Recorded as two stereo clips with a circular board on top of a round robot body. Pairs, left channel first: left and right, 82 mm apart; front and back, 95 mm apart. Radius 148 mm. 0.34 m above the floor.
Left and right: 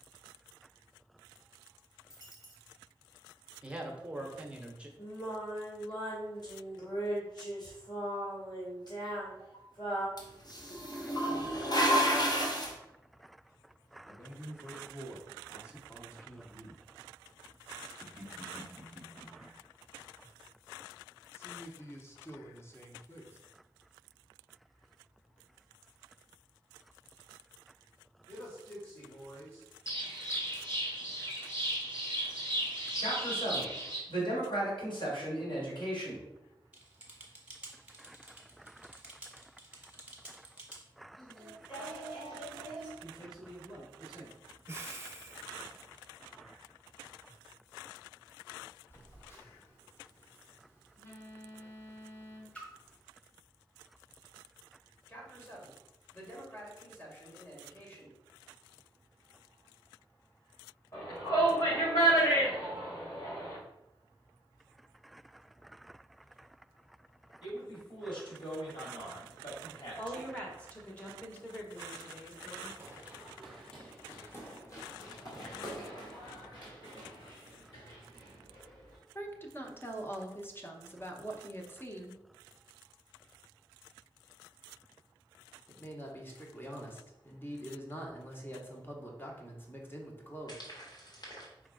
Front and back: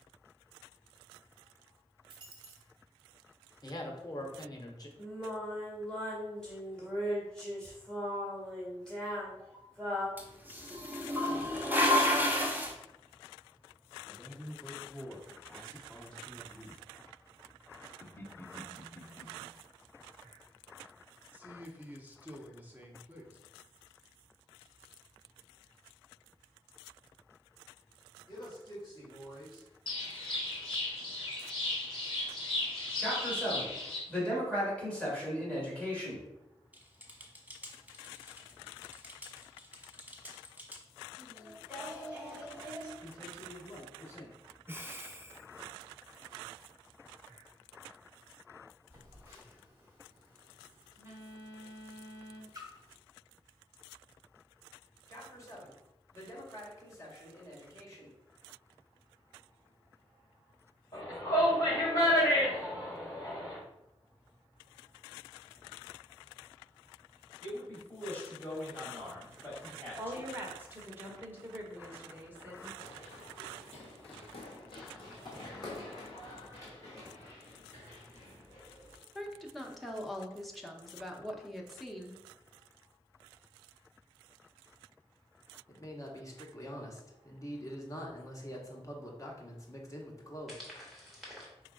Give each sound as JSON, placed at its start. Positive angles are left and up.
{"t": 2.1, "sound": "a dropped coin", "azimuth_deg": 145, "distance_m": 0.5}
{"t": 3.6, "sound": "a man speaking", "azimuth_deg": -15, "distance_m": 1.1}
{"t": 5.0, "sound": "singing", "azimuth_deg": 85, "distance_m": 2.5}
{"t": 10.2, "sound": "a toilet flushing", "azimuth_deg": 110, "distance_m": 0.9}
{"t": 14.1, "sound": "a man speaking", "azimuth_deg": 70, "distance_m": 1.5}
{"t": 18.0, "sound": "laughter", "azimuth_deg": -10, "distance_m": 1.1}
{"t": 21.3, "sound": "a man speaking", "azimuth_deg": 120, "distance_m": 1.1}
{"t": 28.3, "sound": "a man speaking", "azimuth_deg": 35, "distance_m": 1.8}
{"t": 29.9, "sound": "a bird", "azimuth_deg": 40, "distance_m": 1.5}
{"t": 33.0, "sound": "a man speaking", "azimuth_deg": 80, "distance_m": 2.5}
{"t": 36.7, "sound": "typing on a keyboard", "azimuth_deg": -135, "distance_m": 1.3}
{"t": 41.2, "sound": "singing", "azimuth_deg": 105, "distance_m": 1.3}
{"t": 43.0, "sound": "a man speaking", "azimuth_deg": 55, "distance_m": 1.7}
{"t": 44.7, "sound": "breathing", "azimuth_deg": -130, "distance_m": 1.0}
{"t": 48.9, "sound": "a phone buzzing", "azimuth_deg": 130, "distance_m": 1.7}
{"t": 52.5, "sound": "a splash", "azimuth_deg": 160, "distance_m": 1.6}
{"t": 55.1, "sound": "a man speaking", "azimuth_deg": 40, "distance_m": 1.9}
{"t": 60.9, "sound": "a shout", "azimuth_deg": 55, "distance_m": 2.5}
{"t": 67.4, "sound": "a man speaking", "azimuth_deg": 75, "distance_m": 2.5}
{"t": 70.0, "sound": "a woman speaking", "azimuth_deg": 140, "distance_m": 1.4}
{"t": 72.8, "sound": "running footsteps", "azimuth_deg": -30, "distance_m": 0.8}
{"t": 79.2, "sound": "a woman speaking", "azimuth_deg": 90, "distance_m": 0.9}
{"t": 85.7, "sound": "a man speaking", "azimuth_deg": 35, "distance_m": 1.3}
{"t": 90.5, "sound": "frying", "azimuth_deg": 90, "distance_m": 1.7}